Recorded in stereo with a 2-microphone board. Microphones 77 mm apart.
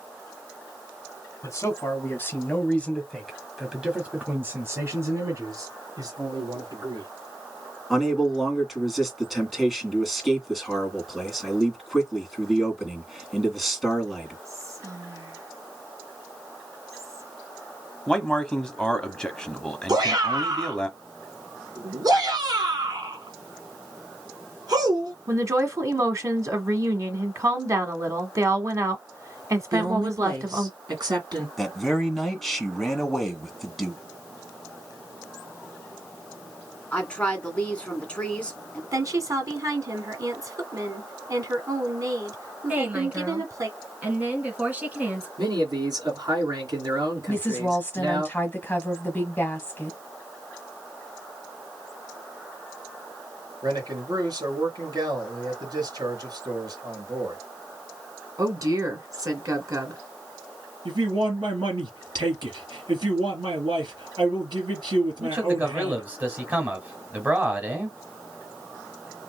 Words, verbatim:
But so far we have seen no reason to think that the difference between sensations and images is only one of degree. Unable longer to resist the temptation to escape this horrible place, I leaped quickly through the opening into the starlight. White markings are objectionable and can only be allowed... When the joyful emotions of reunion had calmed down a little, they all went out and spent what was left of Uncle. Except in that very night, she ran away with the Duke. I've tried the leaves from the trees. Then she saw behind him her aunt's footman and her own maid, who hey, had been given a plate. And then, before she could answer, many of these of high rank in their own countries. Missus Ralston now untied the cover of the big basket. Rennick and Bruce are working gallantly at the discharge of stores on board. Oh dear, said Gub Gub. If you want my money, take it. If you want my life, I will give it to you with my own hand. Which of the gorillas does he come of? The Broad, eh?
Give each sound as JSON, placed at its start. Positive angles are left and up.
{"t": 1.4, "sound": "a man speaking", "side_deg": 40, "distance_m": 1.9}
{"t": 7.9, "sound": "a man speaking", "side_deg": 0, "distance_m": 2.5}
{"t": 14.4, "sound": "whispering", "side_deg": -40, "distance_m": 1.3}
{"t": 18.1, "sound": "a man speaking", "side_deg": 10, "distance_m": 1.0}
{"t": 19.9, "sound": "a shout", "side_deg": -55, "distance_m": 3.0}
{"t": 25.3, "sound": "a woman speaking", "side_deg": -40, "distance_m": 1.3}
{"t": 29.7, "sound": "a woman speaking", "side_deg": -60, "distance_m": 3.0}
{"t": 31.6, "sound": "a man speaking", "side_deg": 5, "distance_m": 1.6}
{"t": 36.9, "sound": "a woman speaking", "side_deg": 15, "distance_m": 2.0}
{"t": 38.9, "sound": "a woman speaking", "side_deg": -45, "distance_m": 1.7}
{"t": 42.7, "sound": "a woman speaking", "side_deg": -20, "distance_m": 2.5}
{"t": 45.4, "sound": "a man speaking", "side_deg": -60, "distance_m": 3.0}
{"t": 47.3, "sound": "a woman speaking", "side_deg": 25, "distance_m": 1.6}
{"t": 53.6, "sound": "a man speaking", "side_deg": -60, "distance_m": 3.0}
{"t": 58.4, "sound": "a woman speaking", "side_deg": -50, "distance_m": 2.0}
{"t": 60.9, "sound": "a man speaking", "side_deg": -70, "distance_m": 3.0}
{"t": 65.2, "sound": "a man speaking", "side_deg": -25, "distance_m": 1.7}